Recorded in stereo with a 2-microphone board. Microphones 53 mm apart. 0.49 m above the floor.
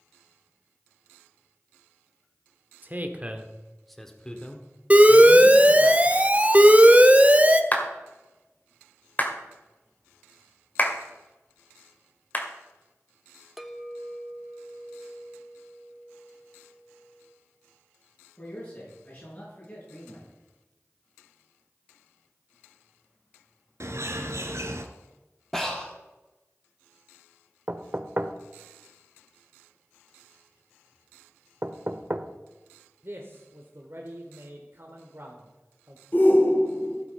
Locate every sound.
2.8 s a man speaking: 40° right (ahead or behind), 1.3 m; by 5.9 s 50° left (ahead or behind), 2 m
4.9 s an alarm: 25° right (ahead or behind), 0.8 m
7.7 s a clap: 35° left (ahead or behind), 1.8 m
13.6 s a clink: centre (ahead or behind), 0.6 m
18.4 s a man speaking: 35° left (ahead or behind), 6.5 m
23.8 s a bird: 65° right (ahead or behind), 1.1 m
25.5 s breathing: 5° left (ahead or behind), 2.5 m
27.7 s knocking: 40° right (ahead or behind), 0.8 m
33.0 s a man speaking: 50° right (ahead or behind), 1.4 m
36.1 s a shout: 40° left (ahead or behind), 1.4 m